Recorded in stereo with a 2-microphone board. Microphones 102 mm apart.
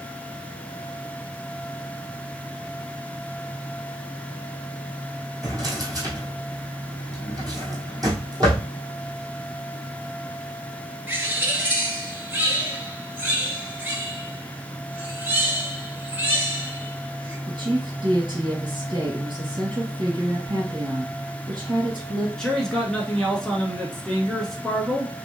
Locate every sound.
5.4 s a drawer: 40° right (ahead or behind), 1.8 m
11.1 s a bird: 15° right (ahead or behind), 1.0 m
17.5 s a woman speaking: 45° right (ahead or behind), 2.5 m
22.4 s a man speaking: 5° left (ahead or behind), 1.1 m